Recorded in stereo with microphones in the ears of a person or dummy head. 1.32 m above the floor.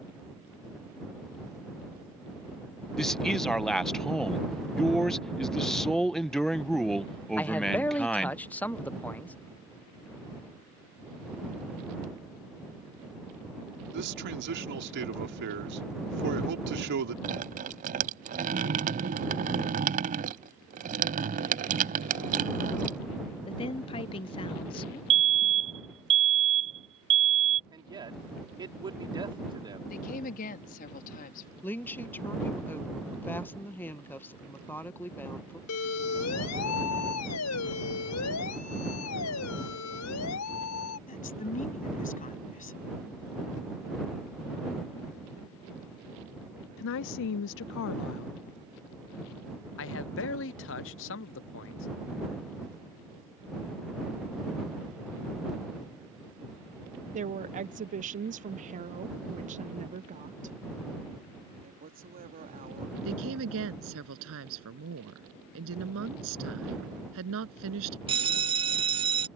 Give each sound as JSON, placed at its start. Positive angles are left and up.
{"t": 3.0, "sound": "a man speaking", "side_deg": 0}
{"t": 7.4, "sound": "a man speaking", "side_deg": 15}
{"t": 13.9, "sound": "a man speaking", "side_deg": -50}
{"t": 17.2, "sound": "dripping", "side_deg": -45}
{"t": 23.5, "sound": "a woman speaking", "side_deg": 25}
{"t": 25.1, "sound": "a fire alarm", "side_deg": -35}
{"t": 27.7, "sound": "a man speaking", "side_deg": -20}
{"t": 29.9, "sound": "a woman speaking", "side_deg": 40}
{"t": 31.6, "sound": "a woman speaking", "side_deg": 10}
{"t": 35.7, "sound": "a siren", "side_deg": 75}
{"t": 41.1, "sound": "a woman speaking", "side_deg": 45}
{"t": 46.8, "sound": "a woman speaking", "side_deg": 65}
{"t": 49.8, "sound": "a man speaking", "side_deg": 60}
{"t": 57.1, "sound": "a woman speaking", "side_deg": -30}
{"t": 61.6, "sound": "a woman speaking", "side_deg": -35}
{"t": 63.0, "sound": "a woman speaking", "side_deg": -75}
{"t": 68.1, "sound": "a bell", "side_deg": -20}